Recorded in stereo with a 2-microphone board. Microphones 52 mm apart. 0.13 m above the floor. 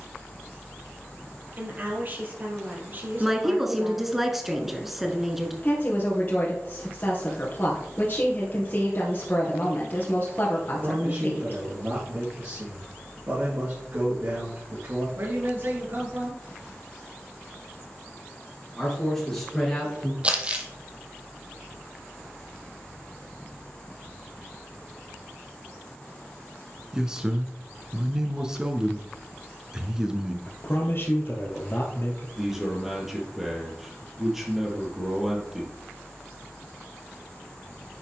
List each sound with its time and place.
1.6 s a woman speaking: 40° right (ahead or behind), 3 m
3.2 s a woman speaking: 5° right (ahead or behind), 1.7 m
5.6 s a woman speaking: 35° left (ahead or behind), 3 m
10.6 s a man speaking: 40° right (ahead or behind), 3.5 m
15.2 s a man speaking: 45° right (ahead or behind), 3 m
18.8 s a man speaking: 5° left (ahead or behind), 3 m
20.2 s crumpling: 25° right (ahead or behind), 1.3 m
26.9 s a man speaking: 15° right (ahead or behind), 1.3 m
30.4 s a man speaking: 50° left (ahead or behind), 2.5 m
32.4 s a man speaking: 5° right (ahead or behind), 4 m